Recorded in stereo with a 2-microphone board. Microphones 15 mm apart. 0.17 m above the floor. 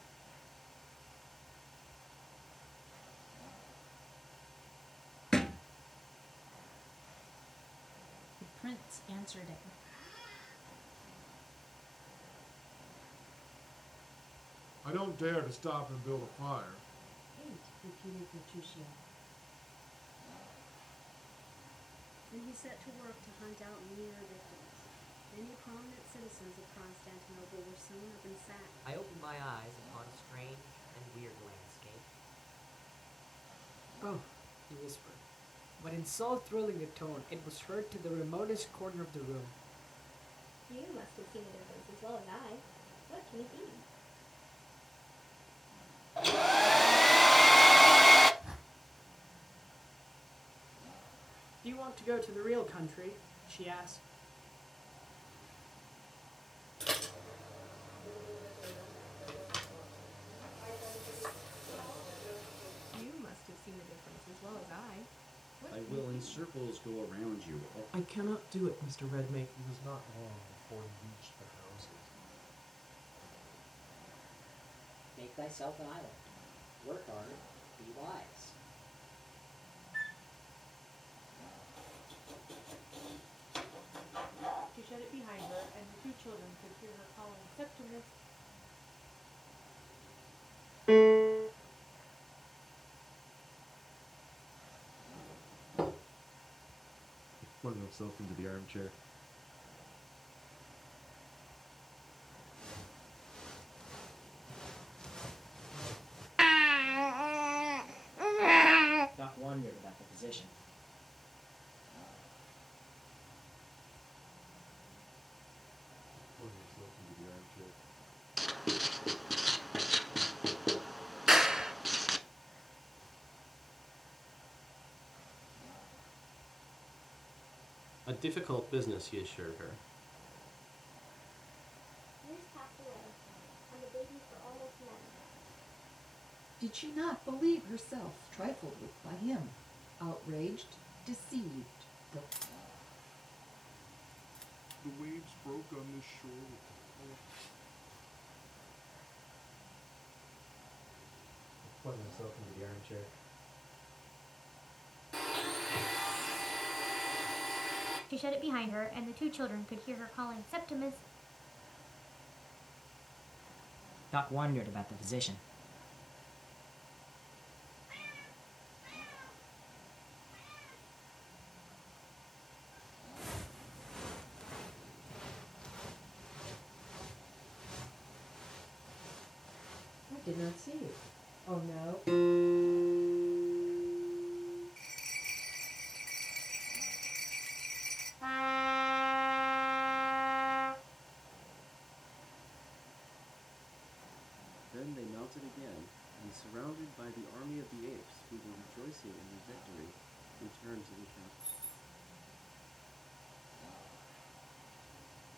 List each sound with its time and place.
5.3 s a thud: 45° left (ahead or behind), 1.0 m
8.4 s a woman speaking: 15° left (ahead or behind), 2 m
9.8 s a squeak: 45° left (ahead or behind), 4.5 m
14.8 s a man speaking: 25° right (ahead or behind), 2 m
17.4 s a woman speaking: 55° left (ahead or behind), 5.5 m
22.3 s a woman speaking: 65° right (ahead or behind), 2.5 m
28.9 s a man speaking: 20° right (ahead or behind), 1.6 m
34.0 s a man speaking: 5° left (ahead or behind), 1.3 m
40.7 s a woman speaking: 65° left (ahead or behind), 4.5 m
46.2 s a hair dryer: 20° left (ahead or behind), 0.8 m
48.4 s a whoosh: 55° right (ahead or behind), 1.7 m
51.6 s a man speaking: 45° right (ahead or behind), 2 m
56.8 s dishes clattering: 30° left (ahead or behind), 4.5 m
62.9 s a woman speaking: 30° right (ahead or behind), 1.9 m
65.7 s a man speaking: 35° right (ahead or behind), 2.5 m
67.9 s a woman speaking: 5° left (ahead or behind), 1.5 m
69.5 s a man speaking: 35° right (ahead or behind), 5 m
75.2 s a man speaking: 70° left (ahead or behind), 4.5 m
79.9 s a flute: 10° left (ahead or behind), 1.8 m
81.8 s chopping: 35° left (ahead or behind), 4 m
84.7 s a woman speaking: 30° left (ahead or behind), 4 m
90.9 s a piano: 25° right (ahead or behind), 3.5 m
95.2 s a doorbell: 30° right (ahead or behind), 4.5 m
97.4 s a man speaking: 25° left (ahead or behind), 1.3 m
102.6 s footsteps: 80° left, 4 m; by 106.3 s 35° left (ahead or behind), 1.4 m
106.4 s a baby crying: 40° right (ahead or behind), 0.6 m
109.2 s a man speaking: 70° left (ahead or behind), 4 m
116.2 s a man speaking: 35° left (ahead or behind), 5 m
118.4 s writing: centre (ahead or behind), 0.7 m
121.3 s a clap: 55° right (ahead or behind), 2.5 m
128.1 s a man speaking: 15° right (ahead or behind), 1.4 m
132.2 s a woman speaking: 45° left (ahead or behind), 5 m
136.6 s a woman speaking: 45° right (ahead or behind), 3 m
142.3 s a camera shutter: 40° left (ahead or behind), 1.6 m
144.8 s a man speaking: 10° left (ahead or behind), 1.4 m
147.3 s tearing paper: 55° left (ahead or behind), 5 m
151.6 s a man speaking: 40° left (ahead or behind), 5 m
155.1 s a blender: 20° left (ahead or behind), 3.5 m
158.1 s a woman speaking: 20° left (ahead or behind), 1.5 m
164.1 s a man speaking: 30° left (ahead or behind), 1.3 m
167.9 s a cat meowing: 55° right (ahead or behind), 2.5 m
173.2 s footsteps: 15° left (ahead or behind), 0.8 m; by 181.1 s 60° left (ahead or behind), 4 m
180.1 s a woman speaking: 40° left (ahead or behind), 3.5 m
182.1 s a guitar: 30° right (ahead or behind), 3 m
184.8 s a bell: 30° left (ahead or behind), 1.0 m
188.2 s a trumpet: 35° right (ahead or behind), 5 m
194.7 s a man speaking: 55° right (ahead or behind), 1.8 m
201.4 s keys jangling: 30° right (ahead or behind), 3 m